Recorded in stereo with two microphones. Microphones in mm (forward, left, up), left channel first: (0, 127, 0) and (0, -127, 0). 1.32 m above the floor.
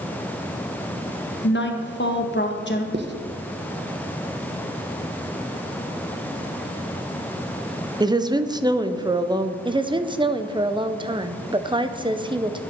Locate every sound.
1.4 s a woman speaking: 45° left (ahead or behind), 1.6 m
2.9 s writing: 45° right (ahead or behind), 0.9 m
8.0 s a woman speaking: 15° right (ahead or behind), 0.7 m
9.7 s a woman speaking: 20° right (ahead or behind), 0.6 m